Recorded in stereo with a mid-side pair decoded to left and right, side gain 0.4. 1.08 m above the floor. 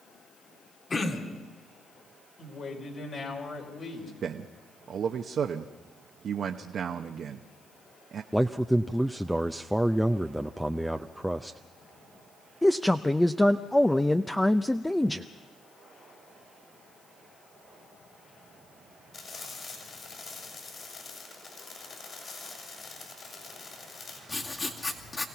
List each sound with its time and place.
0.9 s throat clearing: 40° left, 1.8 m
2.4 s a woman speaking: 55° left, 5 m
4.2 s a man speaking: 60° right, 0.8 m
8.3 s a man speaking: 5° right, 0.6 m
12.6 s a man speaking: 5° left, 0.6 m
19.1 s frying: 50° left, 7.5 m
24.3 s writing: 25° left, 2.5 m